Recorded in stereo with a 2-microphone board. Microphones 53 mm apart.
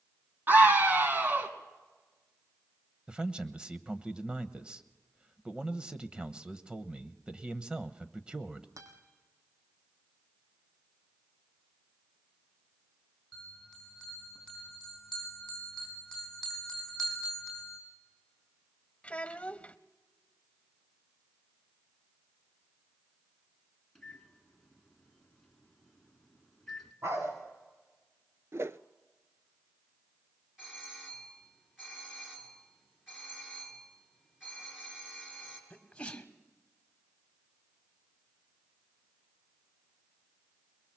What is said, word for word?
The French embassy promptly denied this, but one of the city councillors told me that he himself had procured Mommy?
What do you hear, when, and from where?
0.5 s a scream: 35° right (ahead or behind), 3 m
3.1 s a man speaking: 20° right (ahead or behind), 0.9 m
8.8 s a guitar: 85° right, 3.5 m
13.3 s a bell: 5° left (ahead or behind), 5 m
19.0 s a child speaking: 25° left (ahead or behind), 0.8 m
23.9 s a microwave: 5° left (ahead or behind), 1.9 m
27.0 s a dog barking: 55° right (ahead or behind), 7.5 m
28.5 s a whoosh: 60° right (ahead or behind), 0.5 m
30.6 s a doorbell: 10° right (ahead or behind), 4 m
35.7 s a sneeze: 20° left (ahead or behind), 1.4 m